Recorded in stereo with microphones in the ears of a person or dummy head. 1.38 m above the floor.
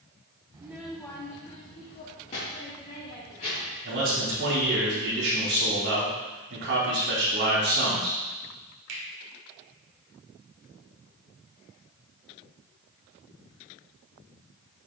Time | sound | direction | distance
0.5 | a child speaking | 25° right (ahead or behind) | 0.5 m
3.8 | a man speaking | 60° right (ahead or behind) | 3 m
8.9 | a finger snap | 65° right (ahead or behind) | 1.5 m